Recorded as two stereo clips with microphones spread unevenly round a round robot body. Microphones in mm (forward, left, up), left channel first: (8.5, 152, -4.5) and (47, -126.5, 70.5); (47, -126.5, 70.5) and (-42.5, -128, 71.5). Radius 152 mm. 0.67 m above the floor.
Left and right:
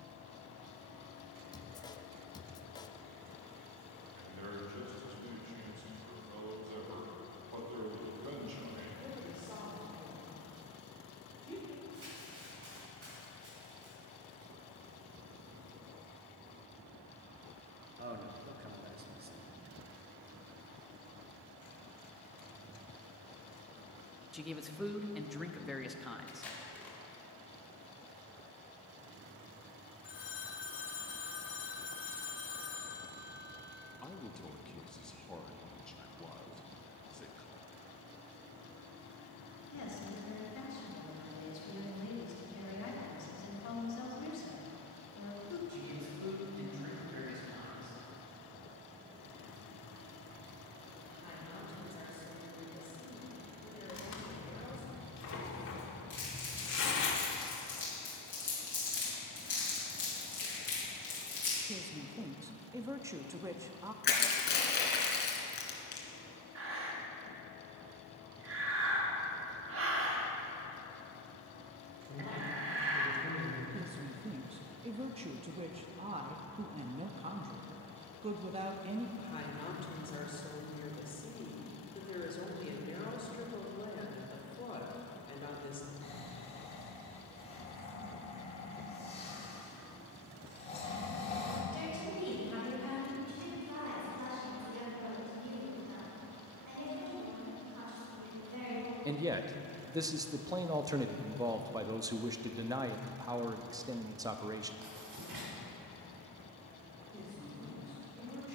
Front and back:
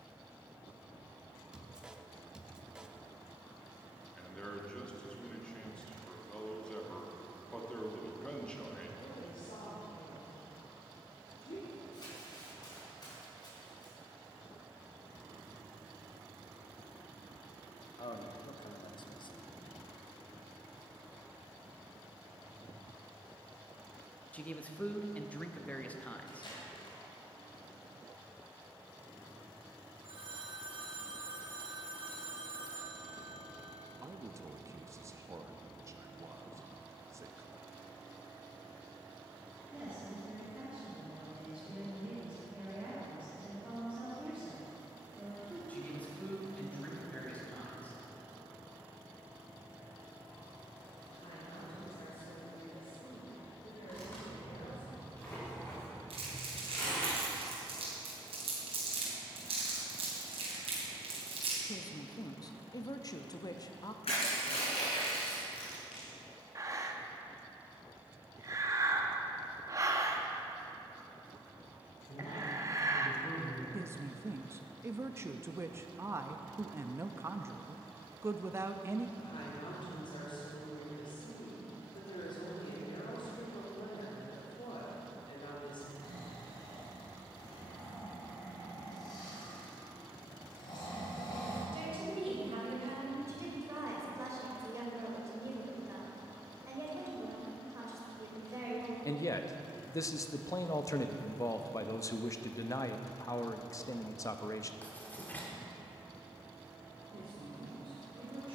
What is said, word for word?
And there are just as many chances for fellows ever, but they're a little gun shy. Oh, no, what kind of nice message? She gave us food and drink of various kinds. I will tell a case as hard as I was, said Clark. Yes, and it's very fashionable nowadays for young ladies to carry eyeglasses and call themselves nursing. She gave us food and drink of various kinds. Thinks a virtue to which Gives me thinks a virtue to which I, who am no conjurer, good without any. My mountains are so near the sea that there is only a narrow strip of land at the foot, and on this And yet, this is the plain alternative involved by those who wish to deny it the power of extending its operation.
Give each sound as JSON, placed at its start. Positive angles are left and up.
{"t": 1.5, "sound": "a man speaking", "azimuth_deg": 110, "distance_m": 0.5}
{"t": 4.2, "sound": "a man speaking", "azimuth_deg": -75, "distance_m": 1.8}
{"t": 9.0, "sound": "a woman speaking", "azimuth_deg": 0, "distance_m": 2.0}
{"t": 11.9, "sound": "crumpling", "azimuth_deg": -40, "distance_m": 4.5}
{"t": 18.0, "sound": "a man speaking", "azimuth_deg": -20, "distance_m": 1.0}
{"t": 24.3, "sound": "a man speaking", "azimuth_deg": 50, "distance_m": 0.6}
{"t": 26.3, "sound": "tape being pulled", "azimuth_deg": 25, "distance_m": 1.9}
{"t": 30.0, "sound": "a phone ringing", "azimuth_deg": 155, "distance_m": 1.9}
{"t": 34.0, "sound": "a man speaking", "azimuth_deg": 160, "distance_m": 0.7}
{"t": 39.7, "sound": "a woman speaking", "azimuth_deg": 105, "distance_m": 1.9}
{"t": 45.7, "sound": "a man speaking", "azimuth_deg": -70, "distance_m": 4.0}
{"t": 51.1, "sound": "a woman speaking", "azimuth_deg": 30, "distance_m": 3.5}
{"t": 53.9, "sound": "tearing paper", "azimuth_deg": 70, "distance_m": 2.0}
{"t": 56.1, "sound": "crumpling", "azimuth_deg": 180, "distance_m": 3.5}
{"t": 61.7, "sound": "a woman speaking", "azimuth_deg": 10, "distance_m": 0.7}
{"t": 64.0, "sound": "crushing", "azimuth_deg": 40, "distance_m": 1.9}
{"t": 66.5, "sound": "breathing", "azimuth_deg": -130, "distance_m": 1.2}
{"t": 72.1, "sound": "a man speaking", "azimuth_deg": 40, "distance_m": 2.0}
{"t": 73.7, "sound": "a woman speaking", "azimuth_deg": -160, "distance_m": 0.5}
{"t": 79.2, "sound": "a woman speaking", "azimuth_deg": 35, "distance_m": 1.9}
{"t": 86.0, "sound": "snoring", "azimuth_deg": 40, "distance_m": 2.0}
{"t": 91.7, "sound": "a woman speaking", "azimuth_deg": -170, "distance_m": 4.0}
{"t": 93.3, "sound": "a woman speaking", "azimuth_deg": -120, "distance_m": 2.5}
{"t": 99.0, "sound": "a man speaking", "azimuth_deg": 10, "distance_m": 0.6}
{"t": 104.8, "sound": "writing", "azimuth_deg": -70, "distance_m": 2.5}
{"t": 107.1, "sound": "a woman speaking", "azimuth_deg": -170, "distance_m": 2.5}